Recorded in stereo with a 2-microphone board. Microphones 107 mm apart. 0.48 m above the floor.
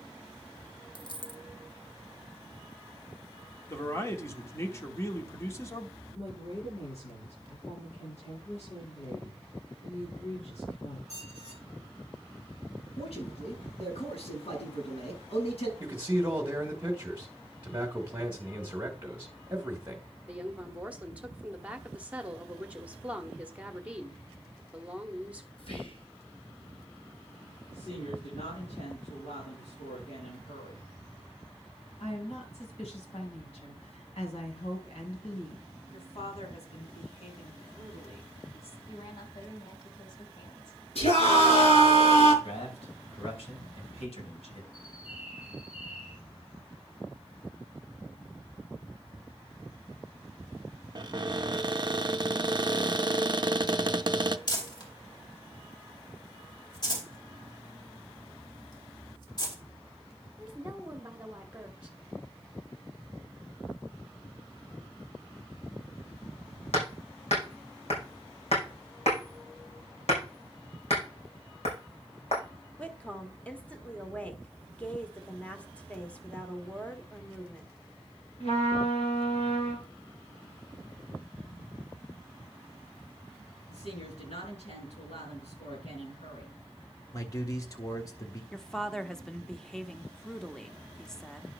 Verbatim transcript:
The varieties which nature really produces are... My great amazement upon the cantankerous old lady and the egregious clown. Fortunately, their course in fighting for delay only ten... You can see it all there in the pictures. Tobacco plants and the insurrectos. Everything. The young von Borsland took from the back of the settle over which it was flung his gabardine. The long loose... Fee. Seniors did not intend to allow them to score again in hurry. I am not suspicious by nature, as I hope and believe. Your father has been behaving brutally. You ran up there and had to close her hands. Graft, corruption, and patronage hit. Instantly awake, gazed at the masked face without a word or movement. Seniors did not intend to allow them to score again in a hurry. My duties towards the... Be- Your father has been behaving brutally, he said.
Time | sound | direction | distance
0.9 | a dropped coin | 45° left (ahead or behind) | 0.8 m
3.7 | a man speaking | 25° left (ahead or behind) | 1.1 m
6.1 | a woman speaking | 80° left | 6.5 m
11.1 | a squeak | 75° left (ahead or behind) | 8 m
13.0 | a man speaking | 75° left (ahead or behind) | 5.5 m
15.8 | a man speaking | 20° right (ahead or behind) | 1.6 m
20.3 | a woman speaking | 10° right (ahead or behind) | 1.2 m
25.6 | whispering | 60° left (ahead or behind) | 2.5 m
27.7 | a woman speaking | 80° left | 6 m
32.0 | a woman speaking | 75° left (ahead or behind) | 3.5 m
35.9 | a woman speaking | 75° left (ahead or behind) | 3.5 m
38.9 | a woman speaking | 45° left (ahead or behind) | 2.5 m
41.0 | a scream | 80° left | 6 m
42.4 | a man speaking | 70° left (ahead or behind) | 3.5 m
44.7 | a bird | 80° left | 4 m
51.0 | a cupboard door | 40° right (ahead or behind) | 0.5 m
54.5 | crumpling | 45° left (ahead or behind) | 2.5 m
60.4 | a woman speaking | 15° right (ahead or behind) | 1.1 m
66.7 | hammering | 85° left | 5.5 m
72.8 | a woman speaking | 15° left (ahead or behind) | 1.5 m
78.4 | a trumpet | 80° left | 3 m
83.7 | a woman speaking | 80° left | 5 m
87.1 | a man speaking | 35° left (ahead or behind) | 1.4 m
88.5 | a woman speaking | 5° left (ahead or behind) | 0.7 m